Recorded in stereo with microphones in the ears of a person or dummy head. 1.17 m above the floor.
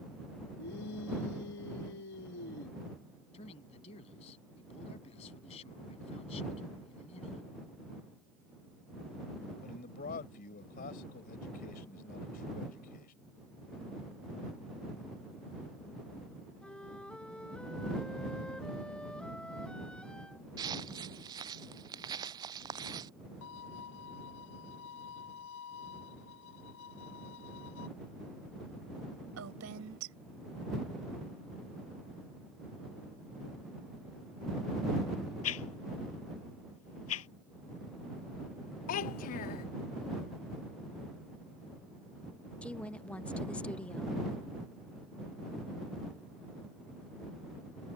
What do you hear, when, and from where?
0.6 s a shout: 65° left (ahead or behind)
3.3 s a man speaking: 35° left (ahead or behind)
9.6 s a man speaking: 50° left (ahead or behind)
16.6 s a flute: 5° left (ahead or behind)
20.6 s footsteps: 20° right (ahead or behind)
23.4 s a violin: 75° left (ahead or behind)
29.4 s a woman speaking: 85° right
35.4 s a whoosh: 90° left
38.9 s a child speaking: 45° left (ahead or behind)
42.6 s a woman speaking: 5° left (ahead or behind)